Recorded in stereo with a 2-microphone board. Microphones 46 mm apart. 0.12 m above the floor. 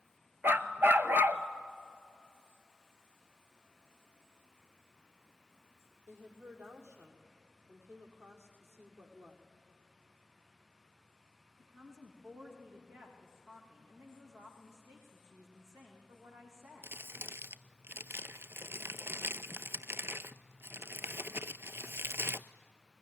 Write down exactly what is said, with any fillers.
They had heard our shout and came across to see what was. He comes and bores me to death with talking, and then goes off and mistakes what she's been saying for what I said.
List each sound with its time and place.
0.4 s a dog barking: 55° right (ahead or behind), 0.8 m
6.1 s a woman speaking: 60° right (ahead or behind), 4 m
11.6 s a woman speaking: 75° right (ahead or behind), 7.5 m
16.8 s crumpling: 65° right (ahead or behind), 0.5 m